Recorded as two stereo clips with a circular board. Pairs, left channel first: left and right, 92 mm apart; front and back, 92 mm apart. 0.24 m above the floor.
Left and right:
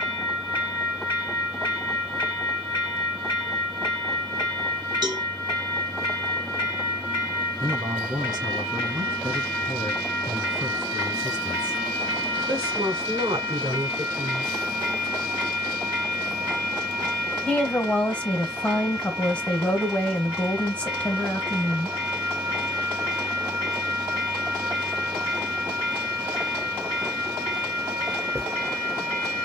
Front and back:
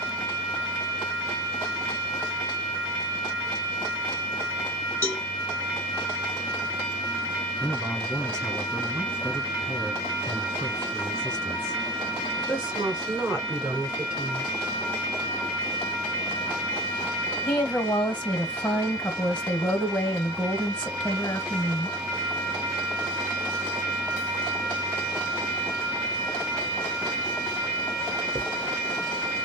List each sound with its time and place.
5.0 s a cowbell: 60° right, 1.1 m
7.6 s a man speaking: 75° right, 2 m
12.5 s a woman speaking: 105° right, 2.5 m
17.5 s a woman speaking: 40° left, 1.0 m
28.4 s a hiss: 140° right, 1.5 m